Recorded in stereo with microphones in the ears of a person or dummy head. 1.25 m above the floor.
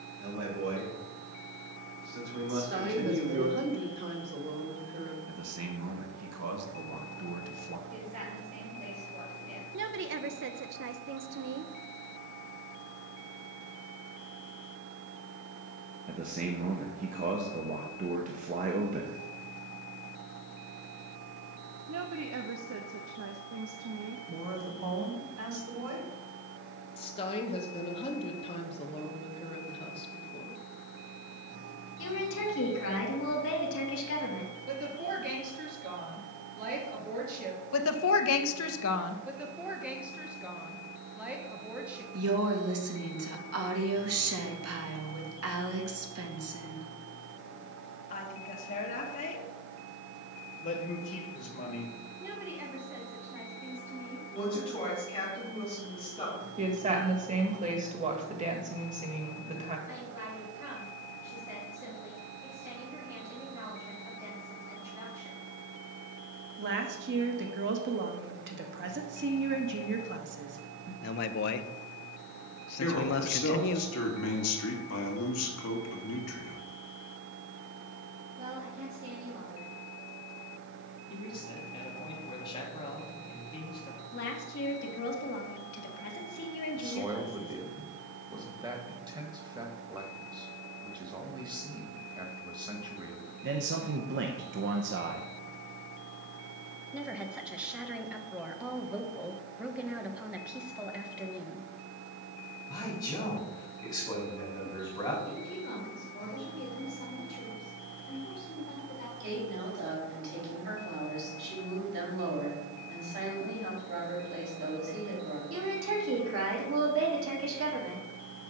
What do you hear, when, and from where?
0.2 s a man speaking: 85° right, 3.5 m; by 3.5 s 70° right (ahead or behind), 2 m
2.5 s a woman speaking: 55° right (ahead or behind), 1.8 m
5.3 s a man speaking: 80° right, 1.2 m
7.9 s a woman speaking: 40° right (ahead or behind), 4.5 m
9.7 s a woman speaking: 60° right (ahead or behind), 0.7 m
16.1 s a man speaking: 40° right (ahead or behind), 0.8 m
21.9 s a woman speaking: 75° right (ahead or behind), 0.7 m
24.3 s a woman speaking: 80° right, 3.5 m
27.0 s a woman speaking: 30° left (ahead or behind), 1.3 m
32.0 s a woman speaking: 80° left, 1.6 m
34.7 s a woman speaking: 45° right (ahead or behind), 3 m
37.7 s a woman speaking: 80° left, 1.1 m
39.2 s a woman speaking: 10° right (ahead or behind), 1.2 m
42.1 s a woman speaking: 80° right, 1.9 m
48.1 s a woman speaking: 45° left (ahead or behind), 2.0 m
50.6 s a man speaking: 55° left (ahead or behind), 1.3 m
52.2 s a woman speaking: 15° right (ahead or behind), 2.5 m
54.3 s a woman speaking: 25° left (ahead or behind), 3.5 m
56.6 s a woman speaking: 35° right (ahead or behind), 1.5 m
59.9 s a woman speaking: 15° right (ahead or behind), 3.5 m
66.6 s a woman speaking: 55° right (ahead or behind), 1.3 m
71.0 s a man speaking: 55° left (ahead or behind), 0.7 m
72.8 s a man speaking: 75° left (ahead or behind), 2 m
78.4 s a woman speaking: 50° right (ahead or behind), 3 m
81.1 s a man speaking: 25° left (ahead or behind), 2.5 m
84.1 s a woman speaking: 55° left (ahead or behind), 1.8 m
86.8 s a man speaking: 20° right (ahead or behind), 1.2 m
93.4 s a man speaking: 55° right (ahead or behind), 0.7 m
96.9 s a woman speaking: 10° right (ahead or behind), 1.2 m
102.7 s a man speaking: 20° left (ahead or behind), 4 m
105.2 s a woman speaking: 45° left (ahead or behind), 2.5 m
109.2 s a woman speaking: 55° right (ahead or behind), 5 m
115.5 s a woman speaking: 75° right (ahead or behind), 3 m